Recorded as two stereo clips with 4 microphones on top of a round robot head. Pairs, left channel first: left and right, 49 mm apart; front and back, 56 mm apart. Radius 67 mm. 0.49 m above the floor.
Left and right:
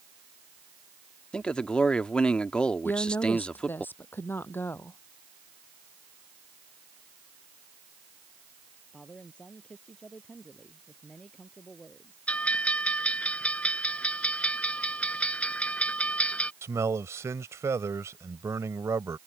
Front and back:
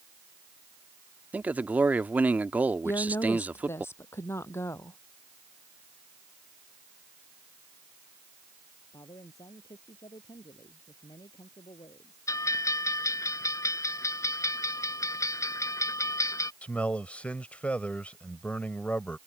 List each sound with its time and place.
1.3 s a man speaking: 150° left
2.9 s a woman speaking: 45° left
8.9 s a man speaking: 25° left
12.3 s a bell: 30° left
16.6 s a man speaking: 70° right